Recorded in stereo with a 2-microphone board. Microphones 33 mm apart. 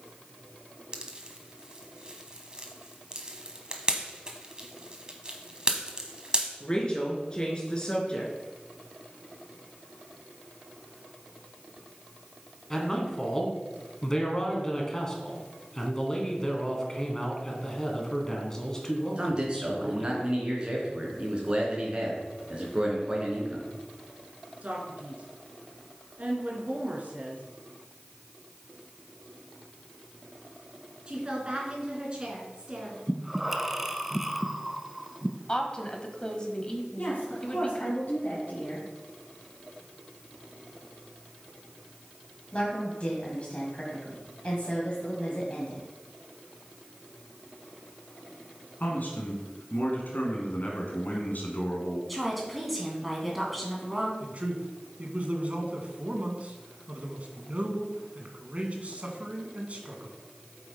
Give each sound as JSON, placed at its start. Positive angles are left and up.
{"t": 0.9, "sound": "a pop", "side_deg": -25, "distance_m": 1.3}
{"t": 6.6, "sound": "a woman speaking", "side_deg": 30, "distance_m": 3.0}
{"t": 12.7, "sound": "a man speaking", "side_deg": 15, "distance_m": 2.0}
{"t": 19.2, "sound": "a man speaking", "side_deg": -30, "distance_m": 3.5}
{"t": 24.6, "sound": "a man speaking", "side_deg": -45, "distance_m": 3.0}
{"t": 31.1, "sound": "a woman speaking", "side_deg": -25, "distance_m": 3.0}
{"t": 33.1, "sound": "breathing", "side_deg": -10, "distance_m": 0.8}
{"t": 35.5, "sound": "a woman speaking", "side_deg": 25, "distance_m": 1.3}
{"t": 37.0, "sound": "a woman speaking", "side_deg": 50, "distance_m": 2.5}
{"t": 42.5, "sound": "a woman speaking", "side_deg": 35, "distance_m": 1.8}
{"t": 48.8, "sound": "a man speaking", "side_deg": 60, "distance_m": 2.0}
{"t": 52.1, "sound": "a woman speaking", "side_deg": 0, "distance_m": 2.5}
{"t": 54.2, "sound": "a man speaking", "side_deg": -40, "distance_m": 1.9}